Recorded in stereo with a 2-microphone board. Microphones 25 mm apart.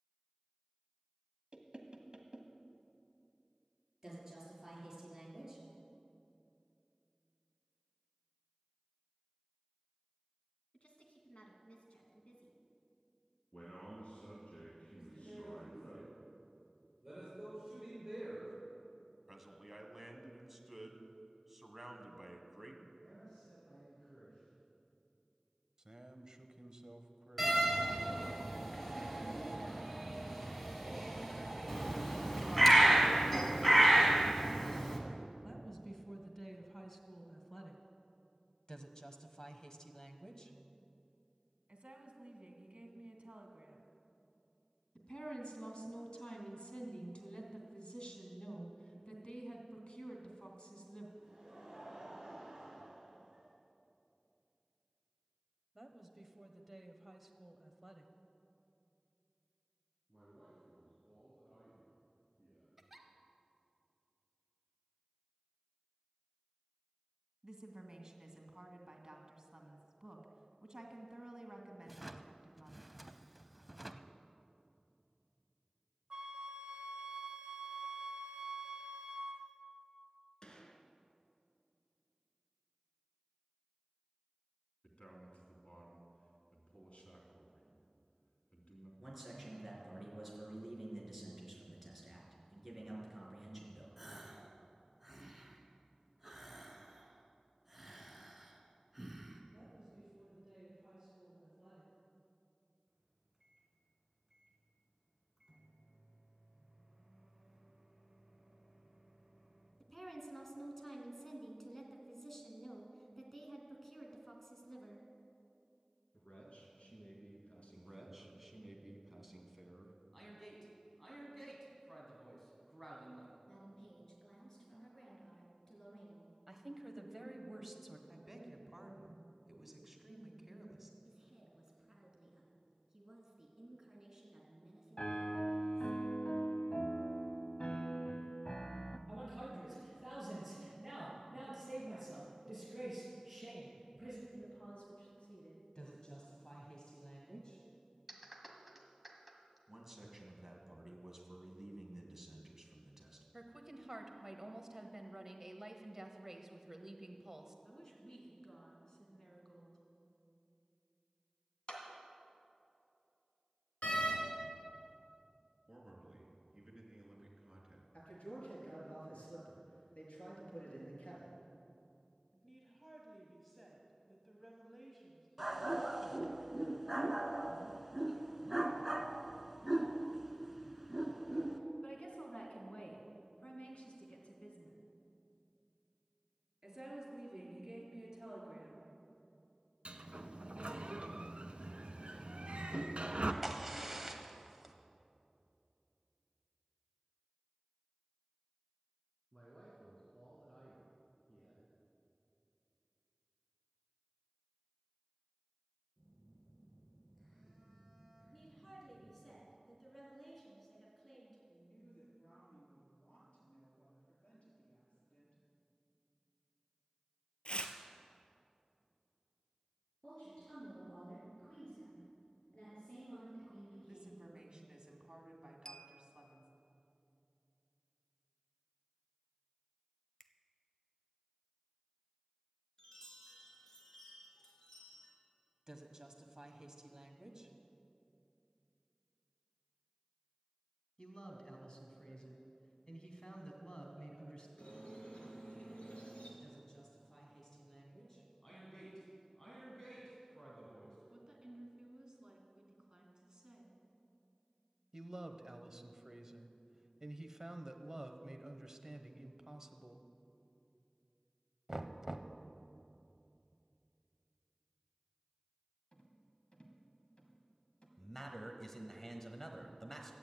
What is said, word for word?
Does it justify hasty language? Just to keep him out of mischief and busy. When on the subject, he was sorry. Let us go shooting bears. Presently I landed and stood, surrounded by a great... Yes, I encouraged. Sam shook himself prayerfully. That was before the day of high school athletic. Does it justify hasty language? As I was leaving, he gave me a telegram. The parents lost no time in sending to let the physician know that they had procured the fox's liver. That was before the day of high school athletic. My rifle is all that I need. Yeah. This information is imparted by Doctor Slemons' book, which I can thoroughly recommend to Detective London. Get down to the bottom and pull a sack over you. And do not... One section of that party was for relieving the dissenters from the Test Act and giving up the Comprehension Bill. That was before the day of high school athletic. The parents lost no time in sending to let the physician know that they had procured the fox's liver. Wretch, she may be passing wretch, she may be passing fair. Iron Gate! Iron Gate! Cried the voice, growling like... Madam Page glanced from her granddaughter to Lorraine. I think her the very worst sort. I beg your pardon. It was extremely careless. His head was proudly up. He was the incarnation of menacing I want hundreds, thousands, now, now to save myself. Disgrace, shame, prison. The pause which succeeded. Does it justify hasty language? One section of that party was for relieving the dissenters from the test. Her quickened heart might almost have been running a life and death race with her leaping pulse. I wish we had gone, said Marigold. Formerly, even in the Olympic content. After George had got it off his slipper, they tried to put it in the kettle. It need hardly be said that the revelations... But I guess all that can wait, for I'm anxious to get to business. As I was leaving, he gave me a telegram. My rifle is all that I am, he added. Need hardly be said that the revelations they have claimed to be... They knew that Browning would want to know what prevented the accident. Bolshevik tumble of water queens him, and at the same moment the queen became... This information is imparted by Doctor Slemons. Does it justify hasty language? He loved Allison Fraser, and he found that love made understand. Does it justify hasty language? Iron Gate! Iron Gate! Cried the voice. What that interview was like, we declined to say. He loved Allison Fraser, and he found that love made understanding impossible. Matter is in the hands of another, the master.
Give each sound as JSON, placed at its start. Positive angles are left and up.
{"t": 1.5, "sound": "knocking", "side_deg": -45, "distance_m": 1.5}
{"t": 4.0, "sound": "a woman speaking", "side_deg": -15, "distance_m": 5.5}
{"t": 10.7, "sound": "a woman speaking", "side_deg": 65, "distance_m": 3.0}
{"t": 13.5, "sound": "a man speaking", "side_deg": 65, "distance_m": 2.5}
{"t": 14.9, "sound": "a man speaking", "side_deg": -20, "distance_m": 6.0}
{"t": 19.3, "sound": "a man speaking", "side_deg": -10, "distance_m": 1.8}
{"t": 23.0, "sound": "a man speaking", "side_deg": 15, "distance_m": 4.0}
{"t": 25.8, "sound": "a man speaking", "side_deg": -30, "distance_m": 1.0}
{"t": 27.4, "sound": "a door slam", "side_deg": 5, "distance_m": 3.0}
{"t": 31.7, "sound": "a bird", "side_deg": 10, "distance_m": 2.5}
{"t": 35.4, "sound": "a woman speaking", "side_deg": 20, "distance_m": 2.0}
{"t": 38.7, "sound": "a woman speaking", "side_deg": 35, "distance_m": 1.2}
{"t": 41.7, "sound": "a woman speaking", "side_deg": -60, "distance_m": 1.8}
{"t": 45.0, "sound": "a woman speaking", "side_deg": 50, "distance_m": 2.5}
{"t": 51.2, "sound": "laughter", "side_deg": -35, "distance_m": 3.5}
{"t": 55.8, "sound": "a woman speaking", "side_deg": 0, "distance_m": 1.0}
{"t": 60.1, "sound": "a man speaking", "side_deg": 15, "distance_m": 4.5}
{"t": 62.8, "sound": "a giggle", "side_deg": -5, "distance_m": 1.2}
{"t": 67.4, "sound": "a woman speaking", "side_deg": -30, "distance_m": 2.0}
{"t": 71.9, "sound": "a drawer", "side_deg": 0, "distance_m": 0.6}
{"t": 76.1, "sound": "a flute", "side_deg": -35, "distance_m": 0.9}
{"t": 80.4, "sound": "a gunshot", "side_deg": 40, "distance_m": 1.3}
{"t": 84.8, "sound": "a man speaking", "side_deg": 65, "distance_m": 3.0}
{"t": 89.0, "sound": "a man speaking", "side_deg": 0, "distance_m": 4.0}
{"t": 94.0, "sound": "a gasp", "side_deg": -5, "distance_m": 1.7}
{"t": 99.5, "sound": "a woman speaking", "side_deg": -20, "distance_m": 6.5}
{"t": 102.9, "sound": "a microwave", "side_deg": -10, "distance_m": 3.0}
{"t": 109.8, "sound": "a woman speaking", "side_deg": 15, "distance_m": 2.5}
{"t": 116.1, "sound": "a man speaking", "side_deg": 60, "distance_m": 4.0}
{"t": 117.8, "sound": "a man speaking", "side_deg": -5, "distance_m": 2.5}
{"t": 120.1, "sound": "a man speaking", "side_deg": 10, "distance_m": 2.5}
{"t": 123.5, "sound": "a woman speaking", "side_deg": 25, "distance_m": 4.5}
{"t": 126.5, "sound": "a woman speaking", "side_deg": -5, "distance_m": 1.7}
{"t": 128.1, "sound": "a woman speaking", "side_deg": -10, "distance_m": 2.5}
{"t": 131.1, "sound": "a woman speaking", "side_deg": -25, "distance_m": 3.0}
{"t": 135.0, "sound": "a piano", "side_deg": 45, "distance_m": 1.0}
{"t": 139.1, "sound": "a man speaking", "side_deg": -5, "distance_m": 5.0}
{"t": 144.3, "sound": "a woman speaking", "side_deg": 55, "distance_m": 4.5}
{"t": 145.8, "sound": "a woman speaking", "side_deg": 40, "distance_m": 1.7}
{"t": 148.1, "sound": "a clap", "side_deg": -5, "distance_m": 1.8}
{"t": 149.7, "sound": "a man speaking", "side_deg": -15, "distance_m": 2.5}
{"t": 153.3, "sound": "a woman speaking", "side_deg": -20, "distance_m": 1.3}
{"t": 157.7, "sound": "a woman speaking", "side_deg": 25, "distance_m": 3.5}
{"t": 161.7, "sound": "a clap", "side_deg": 50, "distance_m": 2.5}
{"t": 163.8, "sound": "a door slam", "side_deg": 75, "distance_m": 3.0}
{"t": 165.7, "sound": "a man speaking", "side_deg": -20, "distance_m": 3.0}
{"t": 167.9, "sound": "a man speaking", "side_deg": 70, "distance_m": 5.0}
{"t": 172.3, "sound": "a woman speaking", "side_deg": 5, "distance_m": 1.3}
{"t": 175.4, "sound": "a dog barking", "side_deg": -5, "distance_m": 1.3}
{"t": 181.8, "sound": "a woman speaking", "side_deg": 60, "distance_m": 3.0}
{"t": 186.6, "sound": "a woman speaking", "side_deg": -25, "distance_m": 3.5}
{"t": 189.8, "sound": "a sliding door", "side_deg": -65, "distance_m": 0.9}
{"t": 193.4, "sound": "a crack", "side_deg": -10, "distance_m": 1.5}
{"t": 199.3, "sound": "a man speaking", "side_deg": 25, "distance_m": 3.0}
{"t": 206.0, "sound": "a phone buzzing", "side_deg": -5, "distance_m": 5.0}
{"t": 208.2, "sound": "a woman speaking", "side_deg": 5, "distance_m": 4.0}
{"t": 211.5, "sound": "a woman speaking", "side_deg": 70, "distance_m": 6.0}
{"t": 217.4, "sound": "tearing paper", "side_deg": 50, "distance_m": 1.1}
{"t": 220.0, "sound": "a woman speaking", "side_deg": 45, "distance_m": 6.0}
{"t": 223.8, "sound": "a woman speaking", "side_deg": -40, "distance_m": 2.5}
{"t": 225.7, "sound": "a clink", "side_deg": 30, "distance_m": 0.6}
{"t": 230.2, "sound": "a finger snap", "side_deg": 20, "distance_m": 0.8}
{"t": 232.8, "sound": "a chime", "side_deg": 25, "distance_m": 3.0}
{"t": 235.7, "sound": "a woman speaking", "side_deg": -30, "distance_m": 1.5}
{"t": 241.0, "sound": "a man speaking", "side_deg": 45, "distance_m": 2.5}
{"t": 244.6, "sound": "a squeak", "side_deg": 65, "distance_m": 3.5}
{"t": 246.4, "sound": "a woman speaking", "side_deg": 20, "distance_m": 4.5}
{"t": 248.4, "sound": "a man speaking", "side_deg": 25, "distance_m": 2.5}
{"t": 251.1, "sound": "a woman speaking", "side_deg": -30, "distance_m": 3.0}
{"t": 254.9, "sound": "a man speaking", "side_deg": -25, "distance_m": 1.0}
{"t": 261.7, "sound": "knocking", "side_deg": -15, "distance_m": 0.7}
{"t": 265.9, "sound": "a rattle", "side_deg": 50, "distance_m": 1.8}
{"t": 268.0, "sound": "a man speaking", "side_deg": 15, "distance_m": 1.1}